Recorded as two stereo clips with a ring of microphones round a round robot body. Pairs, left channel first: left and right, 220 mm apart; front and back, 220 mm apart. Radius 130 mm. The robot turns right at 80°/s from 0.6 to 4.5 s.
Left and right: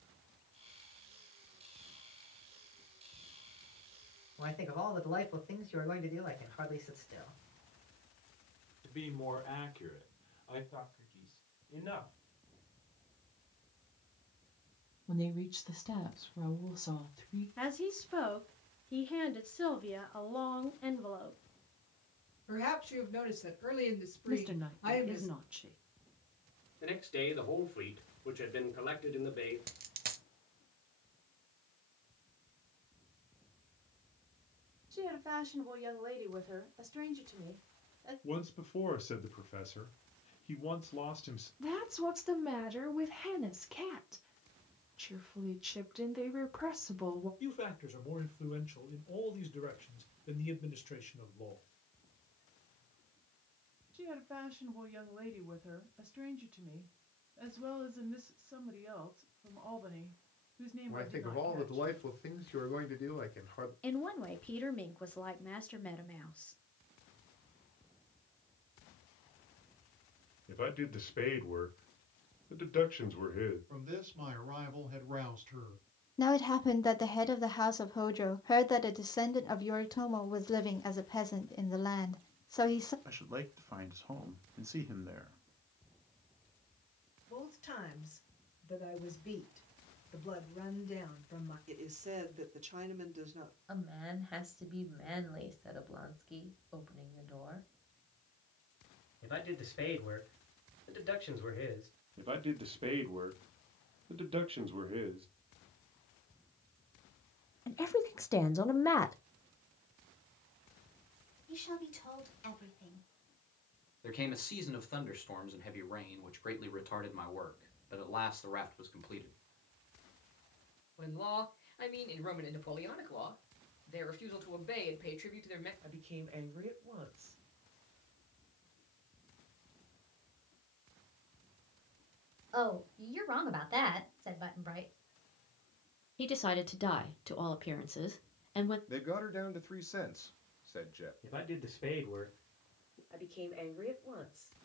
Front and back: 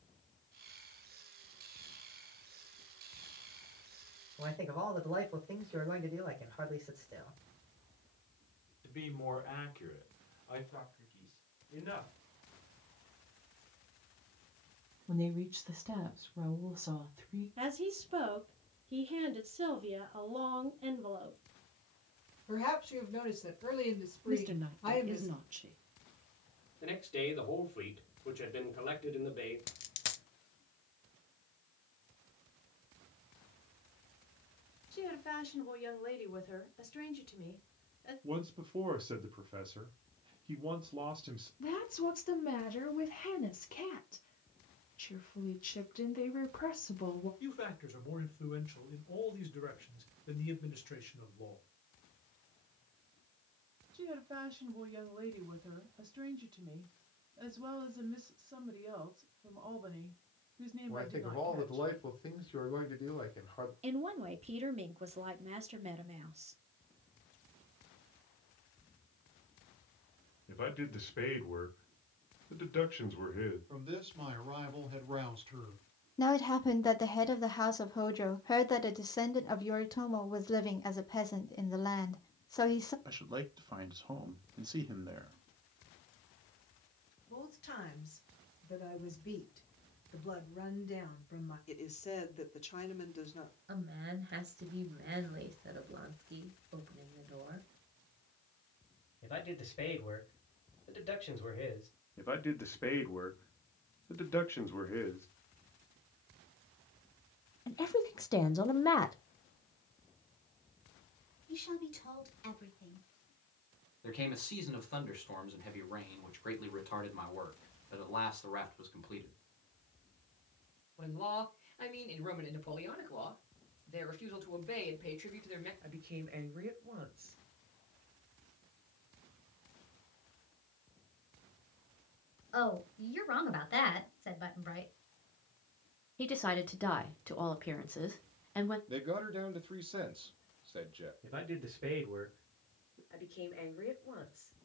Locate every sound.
4.4 s a man speaking: 100° left, 1.9 m; by 7.4 s 105° left, 1.9 m
8.8 s a man speaking: 35° left, 2 m
10.7 s a man speaking: 25° left, 2 m
15.1 s a woman speaking: 120° left, 1.0 m
17.6 s a woman speaking: 170° left, 1.0 m
22.5 s a woman speaking: 70° left, 1.7 m
24.3 s a woman speaking: 170° right, 0.7 m
26.8 s a man speaking: 60° left, 2.5 m
29.7 s a dropped coin: 40° right, 0.6 m
34.9 s a woman speaking: 20° right, 1.7 m
38.2 s a man speaking: 125° left, 0.8 m
41.6 s a woman speaking: 5° right, 1.0 m
47.4 s a man speaking: 35° left, 2.0 m
53.9 s a woman speaking: 165° right, 1.0 m
60.9 s a man speaking: 65° left, 1.4 m
63.8 s a woman speaking: 170° left, 0.8 m
70.5 s a man speaking: 40° left, 1.6 m
73.7 s a man speaking: 125° right, 1.5 m
76.2 s a woman speaking: 45° left, 0.7 m
83.0 s a man speaking: 145° right, 0.7 m
87.3 s a woman speaking: 40° left, 2.5 m
91.7 s a woman speaking: 45° right, 1.2 m
93.7 s a woman speaking: straight behind, 1.2 m
99.2 s a man speaking: 60° left, 2.5 m
102.2 s a man speaking: 65° right, 1.0 m
107.7 s a woman speaking: 40° left, 0.6 m
111.5 s a woman speaking: 40° left, 2.5 m
114.0 s a man speaking: 45° left, 1.9 m
121.0 s a man speaking: 55° left, 2.0 m
125.8 s a woman speaking: 145° right, 1.1 m
132.5 s a woman speaking: 20° right, 1.8 m
136.2 s a woman speaking: 75° left, 0.9 m
138.9 s a man speaking: 150° left, 0.8 m
141.2 s a man speaking: 140° left, 1.2 m
143.1 s a woman speaking: 10° right, 2 m